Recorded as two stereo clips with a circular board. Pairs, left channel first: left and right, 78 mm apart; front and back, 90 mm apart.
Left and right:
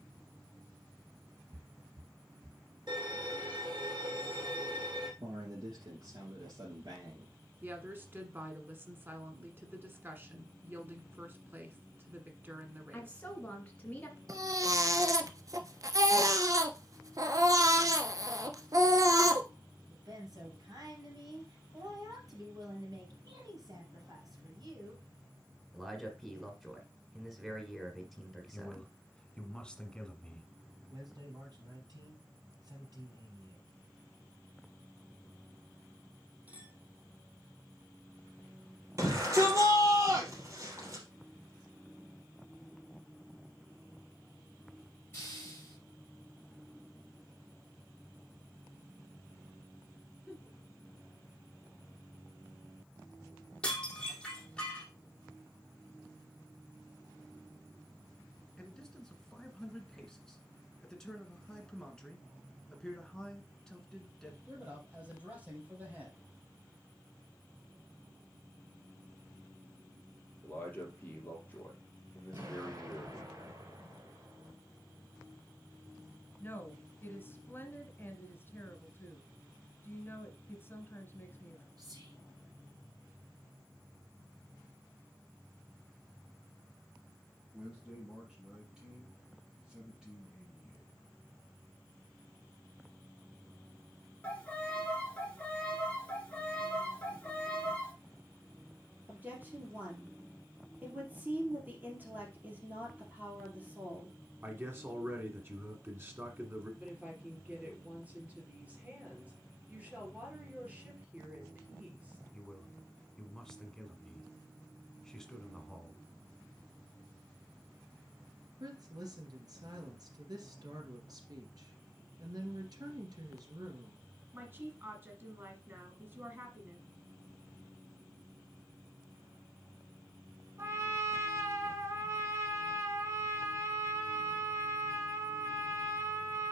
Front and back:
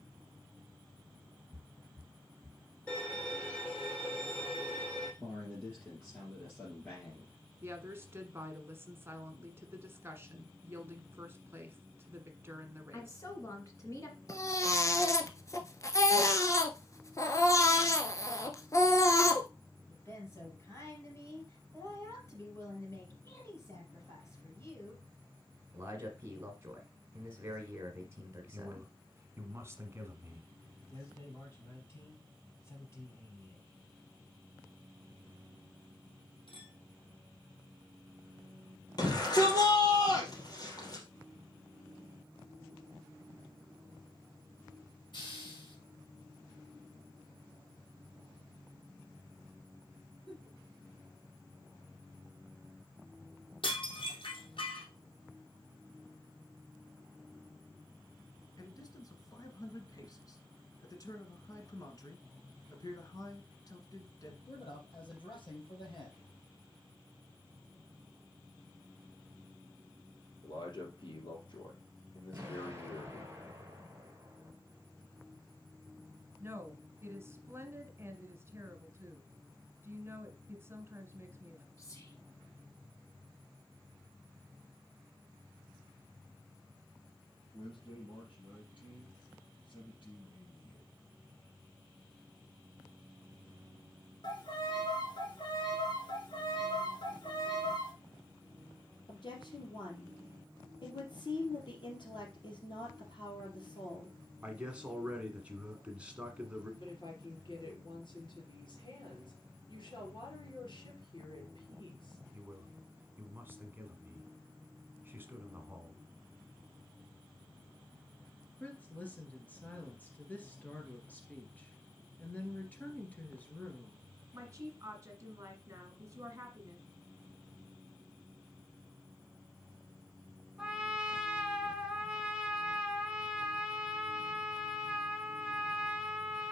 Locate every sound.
1.5 s footsteps: 120° right, 0.6 m; by 2.6 s 105° right, 1.2 m
2.9 s a violin: 75° right, 3 m
5.2 s a man speaking: 70° right, 3 m
7.6 s a woman speaking: 135° right, 1.3 m
12.9 s a woman speaking: 30° left, 2 m
14.3 s a baby crying: 50° right, 0.8 m
19.9 s a woman speaking: 60° right, 4.5 m
25.7 s a man speaking: 170° right, 1.3 m
28.5 s a man speaking: 160° left, 1.2 m
30.9 s a man speaking: 60° right, 4.5 m
36.5 s a clink: 20° right, 3 m
39.0 s a shout: 40° right, 3.5 m
45.1 s a hiss: 30° left, 3 m
50.3 s a giggle: 5° right, 2 m
53.6 s dishes clattering: 10° left, 3.5 m
58.6 s a man speaking: 10° left, 1.7 m
64.5 s a man speaking: 15° right, 3.5 m
70.4 s a man speaking: 25° left, 3 m
72.3 s an explosion: 120° right, 2 m
76.4 s a woman speaking: 135° left, 1.2 m
81.8 s whispering: 55° right, 4 m
87.5 s a man speaking: 5° right, 3.5 m
94.2 s a violin: 20° left, 1.9 m
99.1 s a woman speaking: 25° right, 3 m
104.4 s a man speaking: 115° right, 1.8 m
106.8 s a woman speaking: 20° right, 3.5 m
112.3 s a man speaking: 165° left, 1.3 m
118.6 s a woman speaking: 70° right, 2 m
124.3 s a woman speaking: 135° right, 2 m
130.6 s a trumpet: 105° right, 1.0 m